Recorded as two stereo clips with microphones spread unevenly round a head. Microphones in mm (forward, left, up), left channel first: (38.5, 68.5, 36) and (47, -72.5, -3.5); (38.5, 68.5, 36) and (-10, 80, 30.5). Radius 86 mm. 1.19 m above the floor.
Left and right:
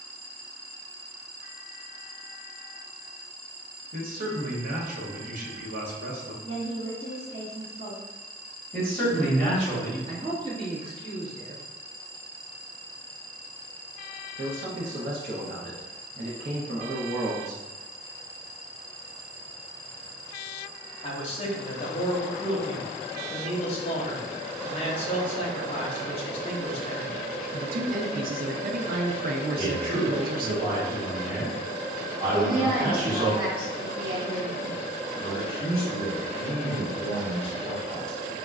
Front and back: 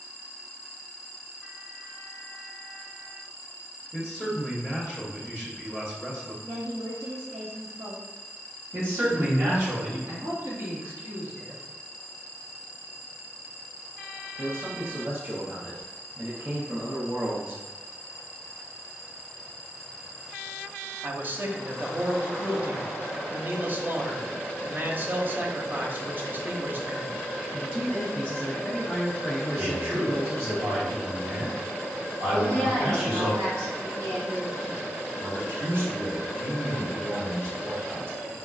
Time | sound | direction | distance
3.9 | a man speaking | 95° right | 1.0 m
6.4 | a woman speaking | straight behind | 1.5 m
8.7 | a man speaking | 175° right | 1.4 m
10.1 | a man speaking | 145° right | 1.3 m
14.4 | a man speaking | 125° right | 0.7 m
21.0 | a man speaking | 145° left | 0.8 m
27.5 | a man speaking | 95° right | 0.5 m
29.6 | a man speaking | 150° right | 1.3 m
32.3 | a woman speaking | 165° right | 1.9 m
35.2 | a man speaking | 175° right | 1.3 m